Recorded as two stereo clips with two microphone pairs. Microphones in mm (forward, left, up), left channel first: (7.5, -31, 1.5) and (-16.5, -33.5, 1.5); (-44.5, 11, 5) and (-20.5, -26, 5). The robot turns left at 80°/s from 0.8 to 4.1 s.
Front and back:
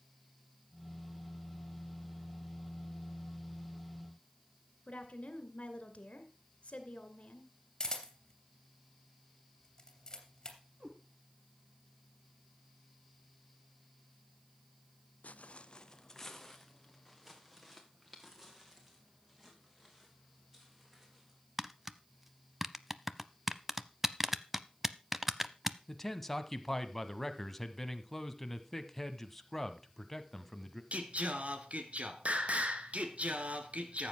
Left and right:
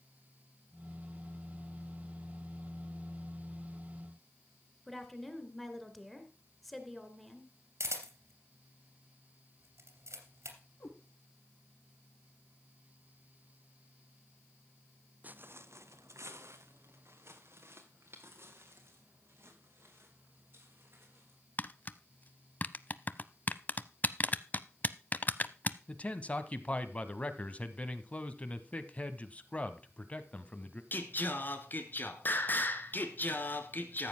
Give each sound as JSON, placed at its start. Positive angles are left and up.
{"t": 4.9, "sound": "a woman speaking", "azimuth_deg": 40, "distance_m": 2.5}
{"t": 7.8, "sound": "a camera shutter", "azimuth_deg": -55, "distance_m": 3.0}
{"t": 10.8, "sound": "a cat meowing", "azimuth_deg": 130, "distance_m": 5.0}
{"t": 15.2, "sound": "footsteps", "azimuth_deg": 0, "distance_m": 0.6}
{"t": 21.6, "sound": "tapping", "azimuth_deg": 120, "distance_m": 0.6}
{"t": 25.9, "sound": "a man speaking", "azimuth_deg": 85, "distance_m": 1.1}
{"t": 30.9, "sound": "singing", "azimuth_deg": 170, "distance_m": 1.6}